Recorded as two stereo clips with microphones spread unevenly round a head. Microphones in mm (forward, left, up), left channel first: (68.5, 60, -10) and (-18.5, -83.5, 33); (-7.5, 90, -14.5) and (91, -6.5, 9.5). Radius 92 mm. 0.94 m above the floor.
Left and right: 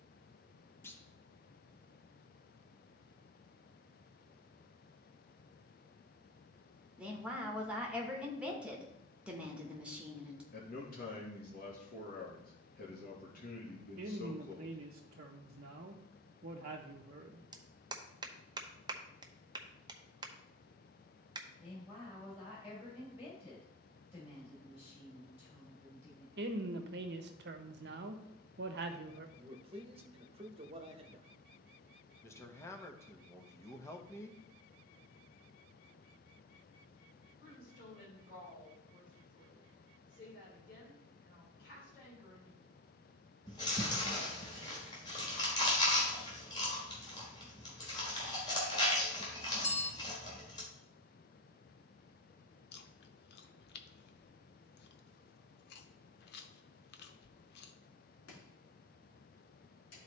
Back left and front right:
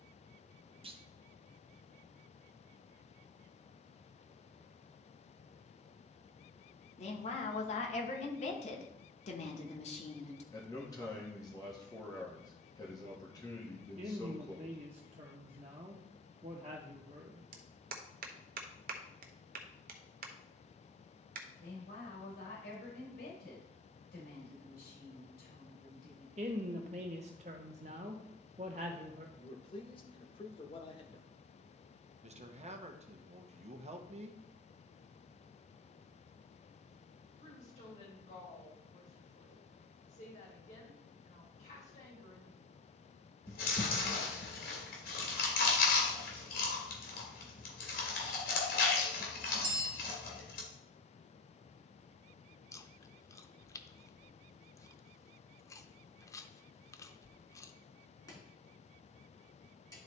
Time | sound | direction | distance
0.8 | a clunk | straight ahead | 0.8 m
7.0 | a woman speaking | 145° left | 1.2 m
10.5 | a man speaking | 80° left | 1.5 m
14.0 | a woman speaking | 95° right | 0.7 m
17.5 | a clap | 50° right | 0.9 m
21.6 | a woman speaking | 125° left | 4 m
26.4 | a woman speaking | 100° right | 0.9 m
29.4 | a man speaking | 175° left | 0.9 m
32.2 | a man speaking | 5° right | 1.0 m
37.4 | a woman speaking | 100° left | 3.5 m
43.5 | chewing | 130° left | 2 m
49.6 | a bell | 10° left | 1.7 m
52.7 | chewing | 65° left | 0.6 m
58.3 | chopping | 70° left | 3 m